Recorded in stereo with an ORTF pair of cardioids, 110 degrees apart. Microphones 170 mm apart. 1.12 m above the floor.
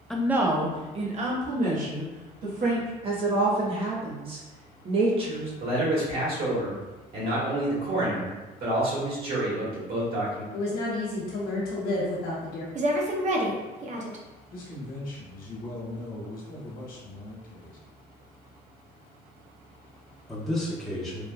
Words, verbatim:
And now, in ample measure, the French, as it often happens, nature's... The letter was passed over, and not only the coroner, but also his jury looked at both documents. It was not easy to learn to live without the deer. Is everything ready? He added. This convention, as you well know, was never much in my case. On this occasion,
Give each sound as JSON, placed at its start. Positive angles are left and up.
{"t": 0.1, "sound": "a woman speaking", "azimuth_deg": 5, "distance_m": 0.5}
{"t": 3.0, "sound": "a woman speaking", "azimuth_deg": -35, "distance_m": 1.1}
{"t": 5.6, "sound": "a man speaking", "azimuth_deg": -65, "distance_m": 1.7}
{"t": 10.5, "sound": "a woman speaking", "azimuth_deg": 65, "distance_m": 0.8}
{"t": 12.8, "sound": "a woman speaking", "azimuth_deg": -45, "distance_m": 0.7}
{"t": 14.5, "sound": "a man speaking", "azimuth_deg": 60, "distance_m": 1.2}
{"t": 20.3, "sound": "a man speaking", "azimuth_deg": 0, "distance_m": 0.6}